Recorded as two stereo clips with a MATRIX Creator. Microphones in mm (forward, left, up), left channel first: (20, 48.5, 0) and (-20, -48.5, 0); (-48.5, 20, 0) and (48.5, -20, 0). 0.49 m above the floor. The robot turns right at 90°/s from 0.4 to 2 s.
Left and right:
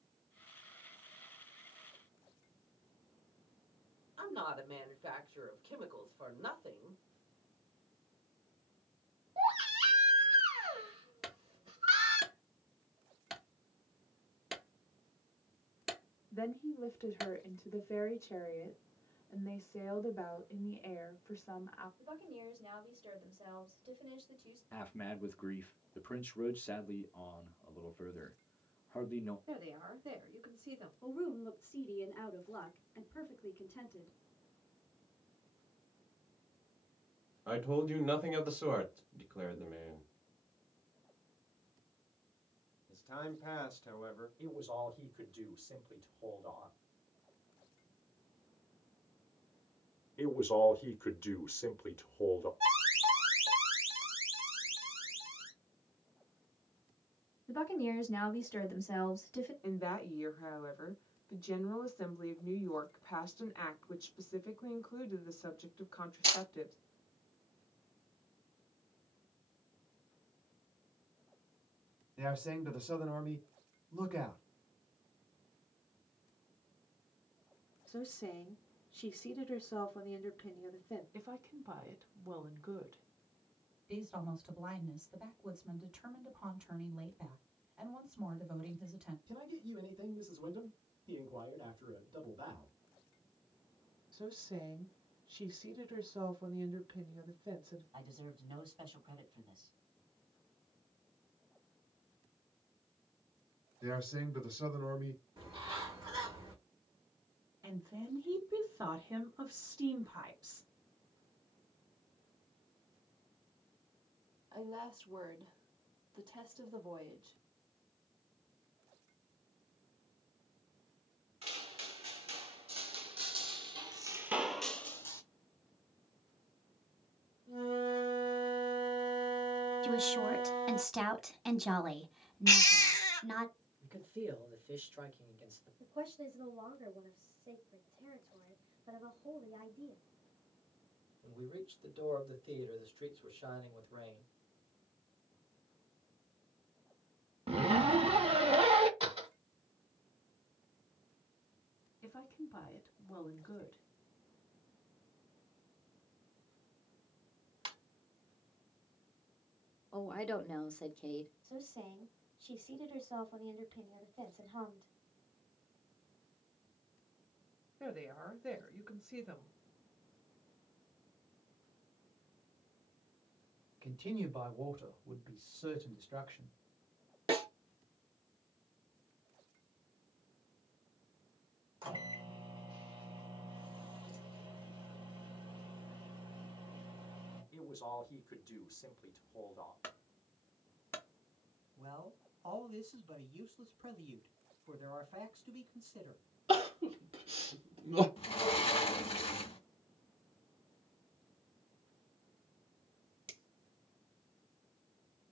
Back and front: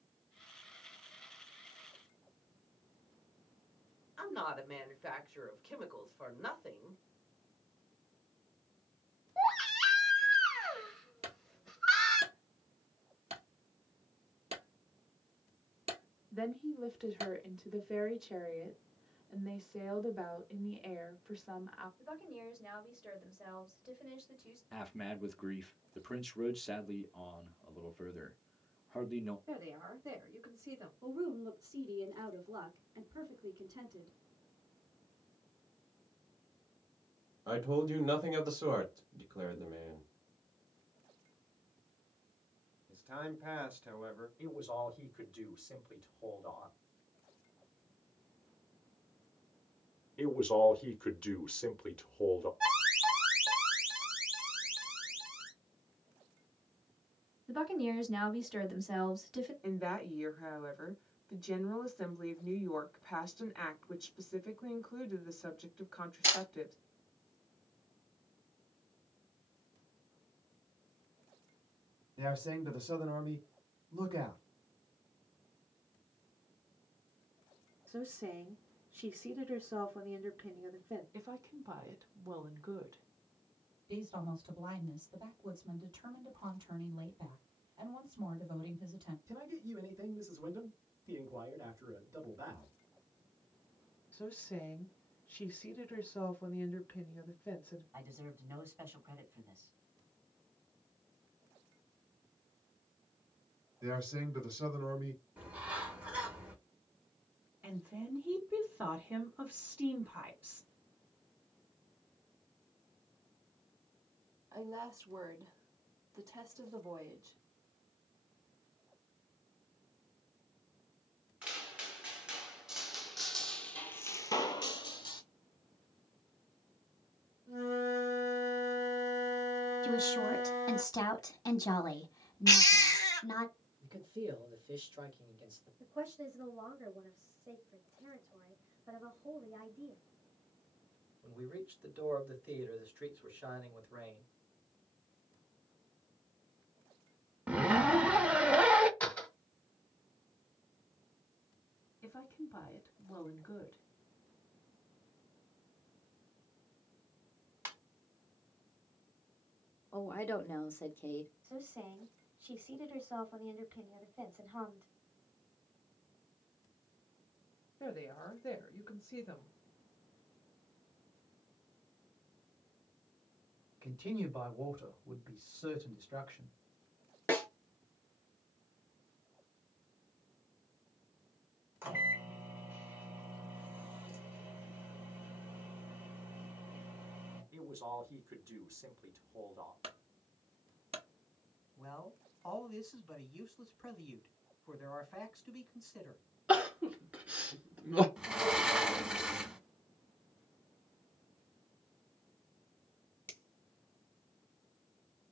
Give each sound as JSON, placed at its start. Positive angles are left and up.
{"t": 4.2, "sound": "a woman speaking", "azimuth_deg": -110, "distance_m": 1.7}
{"t": 9.4, "sound": "a baby crying", "azimuth_deg": -115, "distance_m": 1.3}
{"t": 11.2, "sound": "a clunk", "azimuth_deg": -25, "distance_m": 1.3}
{"t": 16.3, "sound": "a woman speaking", "azimuth_deg": 60, "distance_m": 1.0}
{"t": 22.0, "sound": "a woman speaking", "azimuth_deg": -100, "distance_m": 2.5}
{"t": 24.7, "sound": "a man speaking", "azimuth_deg": 75, "distance_m": 0.7}
{"t": 29.5, "sound": "a woman speaking", "azimuth_deg": -80, "distance_m": 2.0}
{"t": 31.0, "sound": "a woman speaking", "azimuth_deg": 10, "distance_m": 1.8}
{"t": 37.5, "sound": "a man speaking", "azimuth_deg": -45, "distance_m": 1.3}
{"t": 42.9, "sound": "a man speaking", "azimuth_deg": 40, "distance_m": 1.1}
{"t": 44.4, "sound": "a man speaking", "azimuth_deg": -100, "distance_m": 2.5}
{"t": 50.2, "sound": "a man speaking", "azimuth_deg": 90, "distance_m": 1.0}
{"t": 52.6, "sound": "an alarm", "azimuth_deg": -100, "distance_m": 2.0}
{"t": 57.5, "sound": "a woman speaking", "azimuth_deg": 65, "distance_m": 1.4}
{"t": 59.6, "sound": "a woman speaking", "azimuth_deg": 65, "distance_m": 1.1}
{"t": 66.2, "sound": "a camera shutter", "azimuth_deg": -90, "distance_m": 2.0}
{"t": 72.2, "sound": "a man speaking", "azimuth_deg": -40, "distance_m": 2.0}
{"t": 77.9, "sound": "a woman speaking", "azimuth_deg": 20, "distance_m": 0.9}
{"t": 81.1, "sound": "a woman speaking", "azimuth_deg": -65, "distance_m": 1.1}
{"t": 83.9, "sound": "a woman speaking", "azimuth_deg": -35, "distance_m": 2.0}
{"t": 89.3, "sound": "a man speaking", "azimuth_deg": -80, "distance_m": 3.0}
{"t": 94.1, "sound": "a woman speaking", "azimuth_deg": -135, "distance_m": 1.4}
{"t": 97.9, "sound": "a man speaking", "azimuth_deg": -90, "distance_m": 3.5}
{"t": 103.8, "sound": "a man speaking", "azimuth_deg": -70, "distance_m": 2.5}
{"t": 105.4, "sound": "a bird", "azimuth_deg": -95, "distance_m": 1.8}
{"t": 107.6, "sound": "a woman speaking", "azimuth_deg": -85, "distance_m": 1.5}
{"t": 114.5, "sound": "a woman speaking", "azimuth_deg": -75, "distance_m": 1.8}
{"t": 121.4, "sound": "footsteps", "azimuth_deg": -100, "distance_m": 2.0}
{"t": 127.5, "sound": "a flute", "azimuth_deg": -80, "distance_m": 1.2}
{"t": 129.8, "sound": "a woman speaking", "azimuth_deg": 160, "distance_m": 0.9}
{"t": 132.5, "sound": "a baby crying", "azimuth_deg": 115, "distance_m": 0.6}
{"t": 133.8, "sound": "a man speaking", "azimuth_deg": -50, "distance_m": 1.5}
{"t": 135.8, "sound": "a woman speaking", "azimuth_deg": -85, "distance_m": 1.9}
{"t": 141.2, "sound": "a man speaking", "azimuth_deg": -95, "distance_m": 3.0}
{"t": 147.5, "sound": "a zipper", "azimuth_deg": -100, "distance_m": 0.6}
{"t": 149.0, "sound": "a door slam", "azimuth_deg": -125, "distance_m": 1.6}
{"t": 152.0, "sound": "a woman speaking", "azimuth_deg": 110, "distance_m": 1.4}
{"t": 157.7, "sound": "a ringtone", "azimuth_deg": -85, "distance_m": 3.0}
{"t": 159.9, "sound": "a woman speaking", "azimuth_deg": 130, "distance_m": 0.7}
{"t": 161.4, "sound": "a woman speaking", "azimuth_deg": -90, "distance_m": 3.0}
{"t": 167.8, "sound": "a woman speaking", "azimuth_deg": 175, "distance_m": 0.9}
{"t": 173.8, "sound": "a man speaking", "azimuth_deg": -80, "distance_m": 2.5}
{"t": 177.3, "sound": "a snare drum", "azimuth_deg": -135, "distance_m": 1.0}
{"t": 181.8, "sound": "a microwave", "azimuth_deg": -90, "distance_m": 1.4}
{"t": 187.5, "sound": "a man speaking", "azimuth_deg": 25, "distance_m": 1.2}
{"t": 189.8, "sound": "a clunk", "azimuth_deg": 0, "distance_m": 0.6}
{"t": 191.8, "sound": "a man speaking", "azimuth_deg": -115, "distance_m": 2.5}
{"t": 196.5, "sound": "crying", "azimuth_deg": -100, "distance_m": 1.2}
{"t": 198.2, "sound": "a sliding door", "azimuth_deg": 60, "distance_m": 0.6}
{"t": 203.3, "sound": "a finger snap", "azimuth_deg": -135, "distance_m": 1.3}